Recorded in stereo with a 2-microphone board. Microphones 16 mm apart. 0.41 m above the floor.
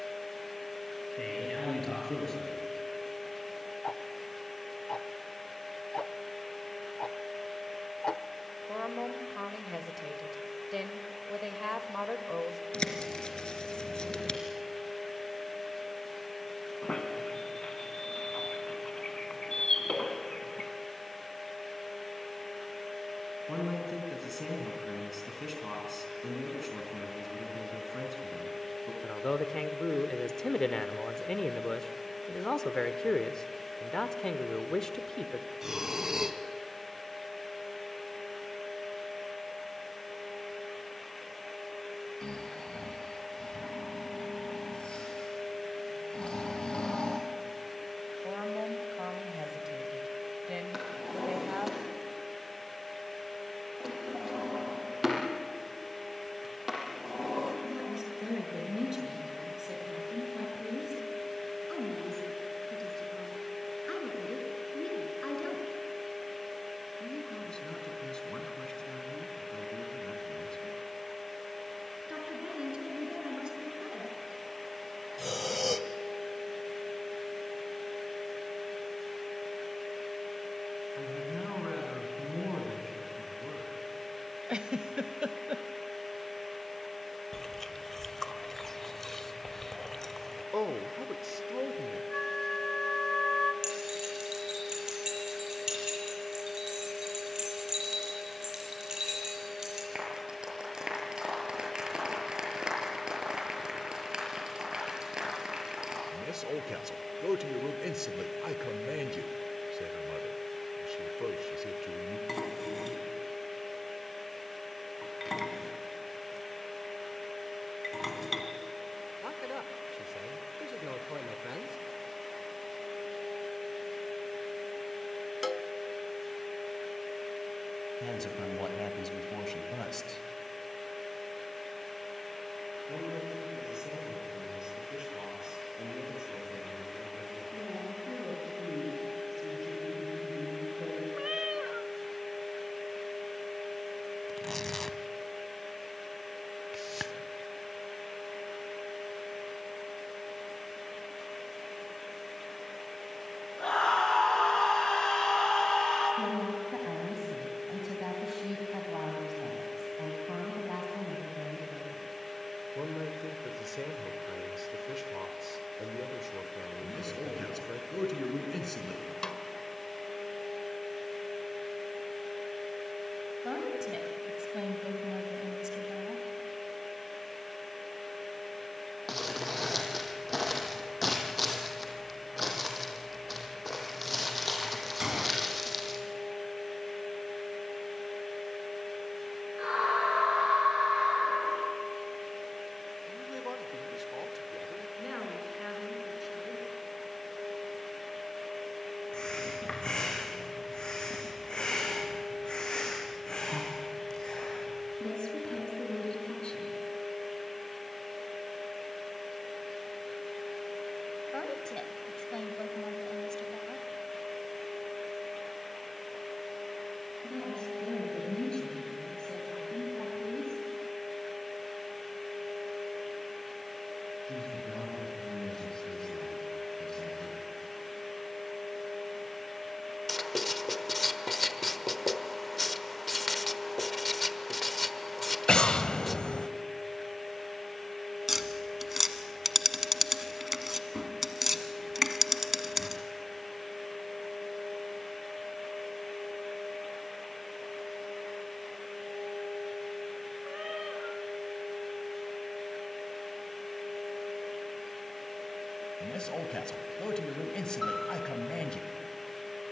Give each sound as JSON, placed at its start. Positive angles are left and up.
{"t": 1.2, "sound": "a man speaking", "side_deg": 25, "distance_m": 6.5}
{"t": 3.8, "sound": "ticking", "side_deg": 50, "distance_m": 0.6}
{"t": 8.7, "sound": "a woman speaking", "side_deg": -15, "distance_m": 1.3}
{"t": 12.7, "sound": "a bird", "side_deg": 75, "distance_m": 2.5}
{"t": 16.8, "sound": "a squeak", "side_deg": 55, "distance_m": 2.5}
{"t": 23.5, "sound": "a man speaking", "side_deg": 0, "distance_m": 4.0}
{"t": 29.0, "sound": "a man speaking", "side_deg": 30, "distance_m": 0.9}
{"t": 35.6, "sound": "breathing", "side_deg": -35, "distance_m": 1.2}
{"t": 42.2, "sound": "snoring", "side_deg": 85, "distance_m": 3.5}
{"t": 48.2, "sound": "a woman speaking", "side_deg": -30, "distance_m": 2.0}
{"t": 50.7, "sound": "a drawer", "side_deg": -15, "distance_m": 6.5}
{"t": 57.6, "sound": "a woman speaking", "side_deg": -30, "distance_m": 7.0}
{"t": 61.7, "sound": "a woman speaking", "side_deg": 35, "distance_m": 4.5}
{"t": 67.0, "sound": "a man speaking", "side_deg": 55, "distance_m": 4.0}
{"t": 72.1, "sound": "a woman speaking", "side_deg": -80, "distance_m": 4.5}
{"t": 75.2, "sound": "breathing", "side_deg": 0, "distance_m": 1.1}
{"t": 81.0, "sound": "a man speaking", "side_deg": 10, "distance_m": 5.5}
{"t": 84.5, "sound": "a giggle", "side_deg": -80, "distance_m": 0.7}
{"t": 87.3, "sound": "chewing", "side_deg": 20, "distance_m": 1.6}
{"t": 90.5, "sound": "a man speaking", "side_deg": -20, "distance_m": 0.9}
{"t": 92.1, "sound": "a flute", "side_deg": 40, "distance_m": 1.1}
{"t": 93.6, "sound": "keys jangling", "side_deg": -45, "distance_m": 8.5}
{"t": 100.0, "sound": "a clap", "side_deg": -65, "distance_m": 6.5}
{"t": 106.1, "sound": "a man speaking", "side_deg": -35, "distance_m": 1.1}
{"t": 112.3, "sound": "dishes clattering", "side_deg": 0, "distance_m": 3.0}
{"t": 119.2, "sound": "a man speaking", "side_deg": -35, "distance_m": 1.0}
{"t": 125.4, "sound": "a cowbell", "side_deg": 0, "distance_m": 0.7}
{"t": 128.0, "sound": "a man speaking", "side_deg": 20, "distance_m": 2.0}
{"t": 132.9, "sound": "a man speaking", "side_deg": -50, "distance_m": 9.5}
{"t": 137.5, "sound": "a woman speaking", "side_deg": 0, "distance_m": 10.0}
{"t": 141.1, "sound": "a cat meowing", "side_deg": -55, "distance_m": 0.6}
{"t": 144.3, "sound": "tearing paper", "side_deg": 20, "distance_m": 0.9}
{"t": 146.7, "sound": "a whoosh", "side_deg": -10, "distance_m": 0.9}
{"t": 153.6, "sound": "a scream", "side_deg": 65, "distance_m": 6.0}
{"t": 156.2, "sound": "a woman speaking", "side_deg": -15, "distance_m": 3.0}
{"t": 162.8, "sound": "a man speaking", "side_deg": -10, "distance_m": 1.4}
{"t": 166.8, "sound": "a man speaking", "side_deg": 10, "distance_m": 4.5}
{"t": 169.2, "sound": "a snare drum", "side_deg": 45, "distance_m": 1.6}
{"t": 173.4, "sound": "a woman speaking", "side_deg": -50, "distance_m": 3.0}
{"t": 179.1, "sound": "crumpling", "side_deg": 5, "distance_m": 3.5}
{"t": 185.0, "sound": "a gunshot", "side_deg": -30, "distance_m": 3.5}
{"t": 189.6, "sound": "a scream", "side_deg": -75, "distance_m": 7.5}
{"t": 193.1, "sound": "a man speaking", "side_deg": -15, "distance_m": 1.3}
{"t": 195.0, "sound": "a woman speaking", "side_deg": -5, "distance_m": 4.5}
{"t": 199.1, "sound": "breathing", "side_deg": 75, "distance_m": 4.5}
{"t": 205.0, "sound": "a woman speaking", "side_deg": 75, "distance_m": 5.5}
{"t": 211.3, "sound": "a woman speaking", "side_deg": 45, "distance_m": 1.8}
{"t": 217.2, "sound": "a woman speaking", "side_deg": 75, "distance_m": 8.5}
{"t": 224.2, "sound": "a man speaking", "side_deg": 45, "distance_m": 6.0}
{"t": 230.1, "sound": "writing", "side_deg": 0, "distance_m": 1.2}
{"t": 235.5, "sound": "an explosion", "side_deg": 75, "distance_m": 0.8}
{"t": 238.3, "sound": "tapping", "side_deg": -15, "distance_m": 1.5}
{"t": 250.4, "sound": "a cat meowing", "side_deg": -75, "distance_m": 3.5}
{"t": 256.0, "sound": "a man speaking", "side_deg": 60, "distance_m": 2.0}
{"t": 257.8, "sound": "a piano", "side_deg": -10, "distance_m": 7.0}